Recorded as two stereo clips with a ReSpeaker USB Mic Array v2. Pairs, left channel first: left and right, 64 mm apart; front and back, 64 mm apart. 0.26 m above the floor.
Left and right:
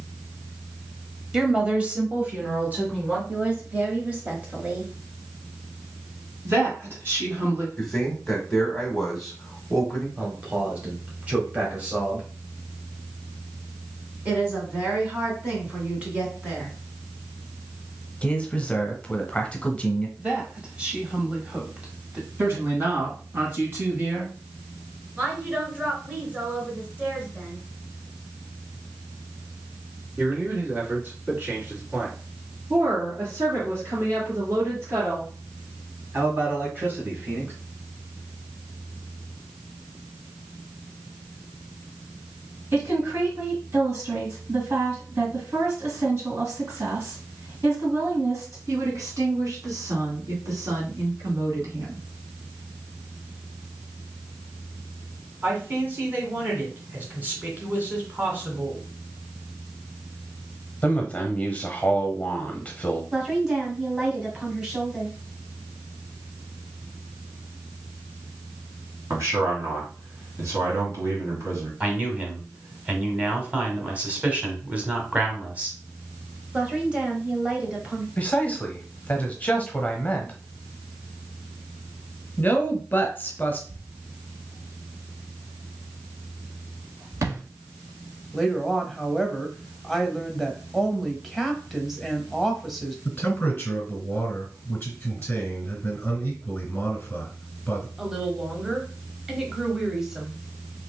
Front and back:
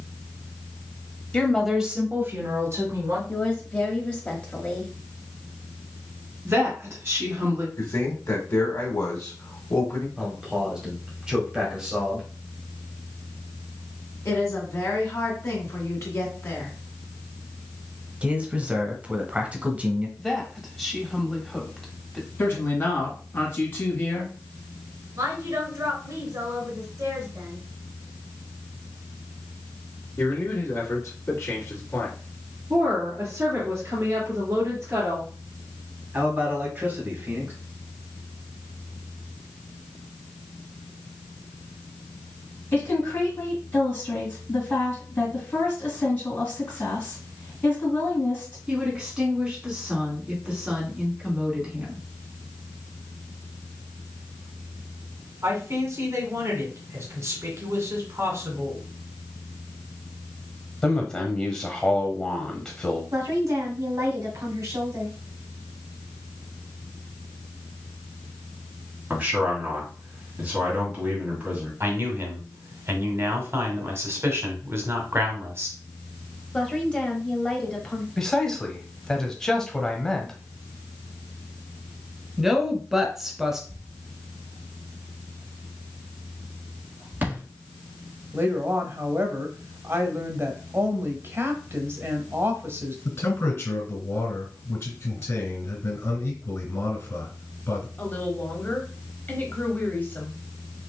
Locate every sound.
1.3 s a woman speaking: 20° right, 0.9 m; by 3.2 s 150° right, 2 m
3.3 s a woman speaking: 50° right, 1.1 m
6.5 s a woman speaking: 135° right, 3 m
7.8 s a man speaking: 5° left, 1.4 m
10.2 s a man speaking: 115° right, 1.6 m
14.2 s a woman speaking: 30° right, 2.5 m
18.2 s a man speaking: 140° left, 1.1 m
20.2 s a woman speaking: 75° right, 1.4 m
22.4 s a man speaking: 50° right, 1.9 m
25.2 s a woman speaking: 150° right, 2.5 m
30.2 s a man speaking: 35° right, 2 m
32.7 s a woman speaking: 125° right, 3 m
36.1 s a man speaking: 130° right, 2 m
42.7 s a woman speaking: 55° right, 2.5 m
48.7 s a woman speaking: 100° right, 2 m
55.4 s a man speaking: 145° right, 2 m
60.8 s a man speaking: 60° left, 1.0 m
63.1 s a woman speaking: 165° right, 2.5 m
69.1 s a man speaking: 115° right, 3 m
71.8 s a man speaking: 150° right, 1.6 m
76.5 s a woman speaking: 50° right, 1.3 m
78.2 s a man speaking: 70° left, 1.0 m
82.4 s a woman speaking: 100° left, 1.0 m
83.7 s a thud: 120° right, 1.5 m
88.3 s a woman speaking: 175° right, 1.2 m
93.0 s a man speaking: 30° left, 1.9 m
98.0 s a woman speaking: 15° right, 1.1 m